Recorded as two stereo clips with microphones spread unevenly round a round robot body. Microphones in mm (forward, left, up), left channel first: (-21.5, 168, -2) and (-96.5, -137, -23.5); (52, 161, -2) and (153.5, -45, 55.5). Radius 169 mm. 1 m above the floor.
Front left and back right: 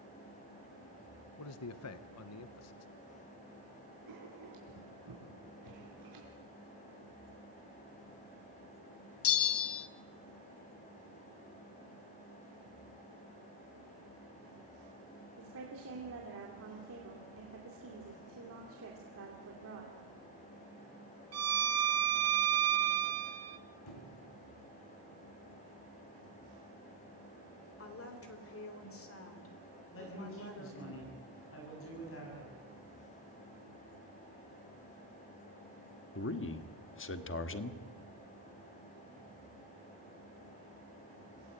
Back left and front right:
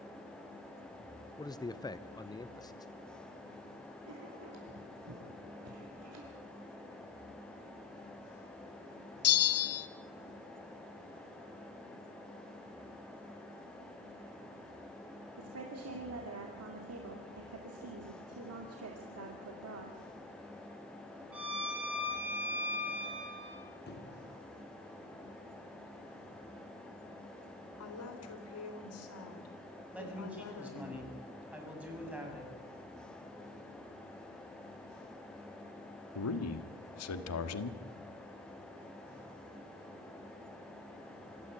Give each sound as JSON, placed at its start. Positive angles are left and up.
{"t": 1.4, "sound": "a man speaking", "azimuth_deg": 70, "distance_m": 0.8}
{"t": 4.0, "sound": "writing", "azimuth_deg": -65, "distance_m": 5.5}
{"t": 9.2, "sound": "a bell", "azimuth_deg": 105, "distance_m": 0.9}
{"t": 15.4, "sound": "a woman speaking", "azimuth_deg": -50, "distance_m": 2.5}
{"t": 21.3, "sound": "a violin", "azimuth_deg": -145, "distance_m": 1.6}
{"t": 23.9, "sound": "a squeak", "azimuth_deg": 70, "distance_m": 4.5}
{"t": 27.8, "sound": "a woman speaking", "azimuth_deg": 125, "distance_m": 4.0}
{"t": 29.9, "sound": "a man speaking", "azimuth_deg": 20, "distance_m": 7.5}
{"t": 36.1, "sound": "a man speaking", "azimuth_deg": 130, "distance_m": 1.6}